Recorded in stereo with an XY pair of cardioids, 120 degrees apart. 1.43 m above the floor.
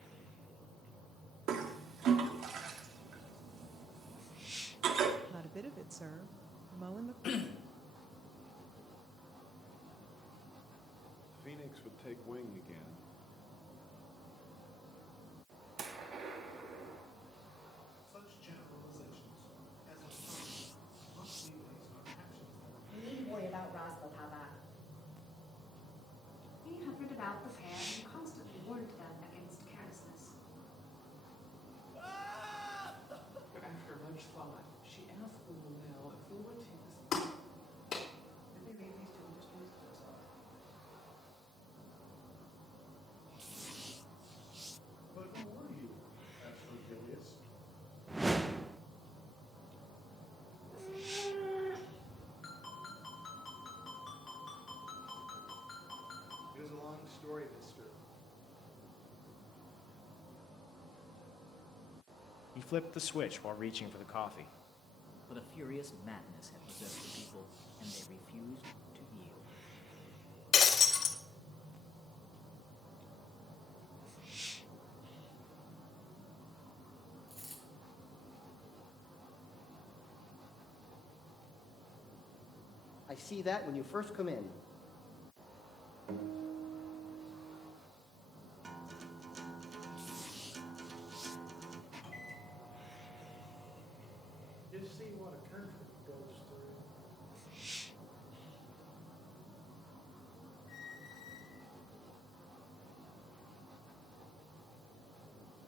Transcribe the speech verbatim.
Not a bit of it, sir. Mowing the... Phoenix would take wing again. Such generalizations as a must be based on actions. You needn't worry about Roswell, Papa. He hovered about the pair and constantly warned them against carelessness. After much thought, she asked the little Nell if they would take this. Did they leave these two industries to themselves? But who were you, asked Virgilius? It was a long story, mister. He flipped the switch while reaching for the coffee. But a furious madness had possessed the people, and they refused to yield. I see that when you first come in. You see what a country goes through.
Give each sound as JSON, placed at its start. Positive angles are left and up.
{"t": 1.5, "sound": "a toilet flushing", "azimuth_deg": -65, "distance_m": 2.0}
{"t": 5.3, "sound": "a woman speaking", "azimuth_deg": -25, "distance_m": 0.6}
{"t": 7.2, "sound": "throat clearing", "azimuth_deg": 50, "distance_m": 1.8}
{"t": 11.3, "sound": "a man speaking", "azimuth_deg": 15, "distance_m": 1.4}
{"t": 15.8, "sound": "a gunshot", "azimuth_deg": -50, "distance_m": 3.0}
{"t": 18.1, "sound": "a man speaking", "azimuth_deg": 30, "distance_m": 8.0}
{"t": 22.9, "sound": "a woman speaking", "azimuth_deg": 10, "distance_m": 6.5}
{"t": 26.6, "sound": "a woman speaking", "azimuth_deg": 45, "distance_m": 9.0}
{"t": 31.9, "sound": "crying", "azimuth_deg": -5, "distance_m": 1.9}
{"t": 33.5, "sound": "a woman speaking", "azimuth_deg": 20, "distance_m": 7.0}
{"t": 37.1, "sound": "a clap", "azimuth_deg": 45, "distance_m": 4.5}
{"t": 38.5, "sound": "a man speaking", "azimuth_deg": -10, "distance_m": 6.5}
{"t": 45.1, "sound": "a man speaking", "azimuth_deg": 50, "distance_m": 5.0}
{"t": 48.1, "sound": "a whoosh", "azimuth_deg": -10, "distance_m": 0.9}
{"t": 50.5, "sound": "a cat meowing", "azimuth_deg": -10, "distance_m": 2.5}
{"t": 52.4, "sound": "a ringtone", "azimuth_deg": 30, "distance_m": 8.0}
{"t": 56.5, "sound": "a man speaking", "azimuth_deg": -10, "distance_m": 3.5}
{"t": 62.5, "sound": "a man speaking", "azimuth_deg": 65, "distance_m": 0.7}
{"t": 65.3, "sound": "a man speaking", "azimuth_deg": 25, "distance_m": 1.2}
{"t": 70.5, "sound": "breaking glass", "azimuth_deg": 55, "distance_m": 1.8}
{"t": 77.3, "sound": "a dropped coin", "azimuth_deg": -5, "distance_m": 7.5}
{"t": 83.1, "sound": "a man speaking", "azimuth_deg": 30, "distance_m": 1.6}
{"t": 86.1, "sound": "a guitar", "azimuth_deg": -60, "distance_m": 3.5}
{"t": 88.6, "sound": "a guitar", "azimuth_deg": -30, "distance_m": 1.1}
{"t": 91.9, "sound": "a microwave", "azimuth_deg": 10, "distance_m": 6.0}
{"t": 94.7, "sound": "a man speaking", "azimuth_deg": -20, "distance_m": 5.5}
{"t": 100.7, "sound": "a squeak", "azimuth_deg": 70, "distance_m": 1.5}